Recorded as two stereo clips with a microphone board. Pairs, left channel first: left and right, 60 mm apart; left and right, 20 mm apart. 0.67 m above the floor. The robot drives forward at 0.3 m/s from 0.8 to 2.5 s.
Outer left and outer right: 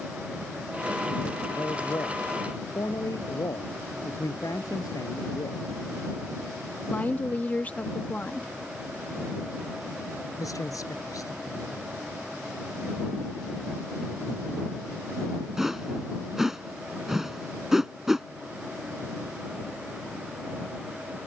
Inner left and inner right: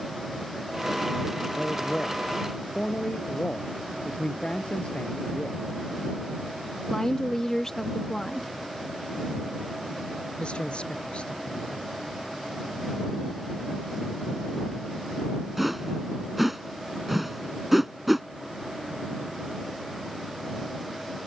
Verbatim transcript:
Old War, formerly war between France and Spain in Europe. Flying to leaders of the blind. Mister Inspector,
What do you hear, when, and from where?
1.5 s a man speaking: 80° left
6.9 s a woman speaking: 25° left (ahead or behind)
10.4 s a man speaking: 70° left (ahead or behind)
15.6 s a whoosh: 5° right (ahead or behind)